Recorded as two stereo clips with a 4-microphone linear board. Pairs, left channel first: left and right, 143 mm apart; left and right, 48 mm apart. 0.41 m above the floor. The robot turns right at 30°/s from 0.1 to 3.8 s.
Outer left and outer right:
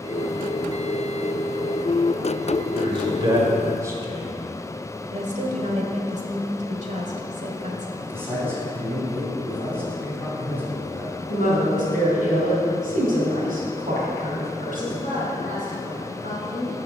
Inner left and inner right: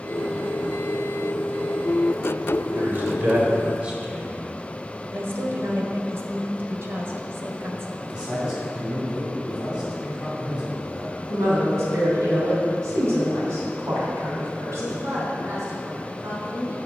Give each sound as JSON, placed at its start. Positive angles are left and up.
{"t": 2.8, "sound": "a man speaking", "side_deg": -40, "distance_m": 1.7}
{"t": 5.1, "sound": "a woman speaking", "side_deg": -55, "distance_m": 1.4}
{"t": 8.0, "sound": "a man speaking", "side_deg": -15, "distance_m": 3.0}
{"t": 11.3, "sound": "a woman speaking", "side_deg": -70, "distance_m": 3.0}
{"t": 14.7, "sound": "a man speaking", "side_deg": -75, "distance_m": 3.0}